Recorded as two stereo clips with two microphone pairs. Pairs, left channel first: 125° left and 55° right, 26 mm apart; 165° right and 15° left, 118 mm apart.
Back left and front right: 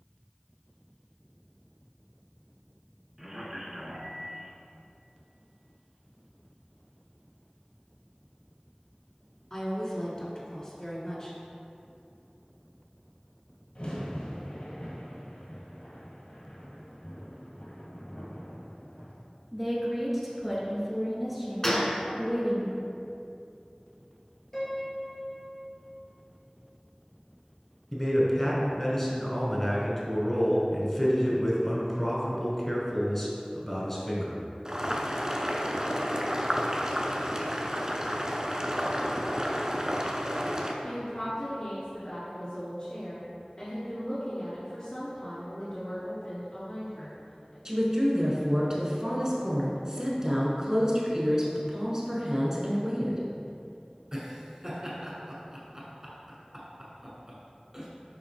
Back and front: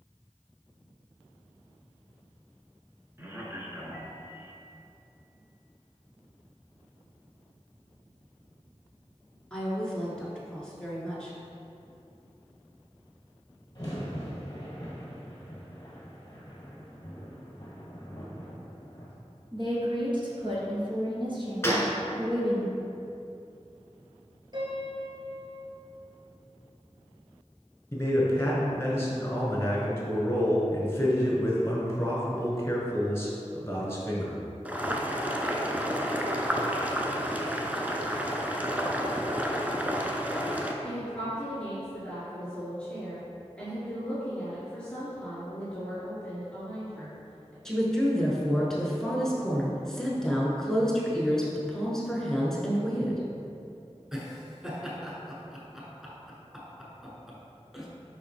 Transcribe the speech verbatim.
I always liked Doctor Cross very much. They agreed to put in Florina's chamber a waiting room. He made a patent medicine almanac into a roll and fitted it with unprofitable carefulness about his finger. He propped it against the back of his old chair and had been looking at it for some time when the door opened behind her. She withdrew, therefore, to the farthest corner, sat down, closed her ears with the palms of her hands, and waited.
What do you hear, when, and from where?
3.2 s a man speaking: 5° right, 1.2 m
9.5 s a woman speaking: 115° left, 1.5 m
13.8 s a crack: 145° left, 1.9 m
19.5 s a woman speaking: 35° left, 1.6 m
21.6 s a gunshot: 165° left, 1.0 m
24.5 s a piano: 60° left, 1.8 m
27.9 s a man speaking: 175° left, 1.3 m
34.6 s boiling: 35° right, 0.6 m
40.8 s a woman speaking: 120° left, 1.6 m
47.6 s a woman speaking: 80° right, 1.1 m
54.1 s laughter: 60° right, 1.1 m